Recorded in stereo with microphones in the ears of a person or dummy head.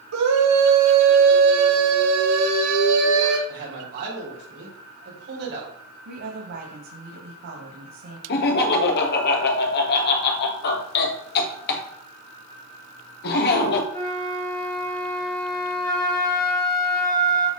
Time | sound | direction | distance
0.1 | a scream | 75° right (ahead or behind) | 3 m
3.5 | a man speaking | 55° right (ahead or behind) | 5 m
6.0 | a woman speaking | 55° right (ahead or behind) | 1.9 m
8.3 | laughter | 55° left (ahead or behind) | 1.7 m
13.9 | a flute | 25° left (ahead or behind) | 3 m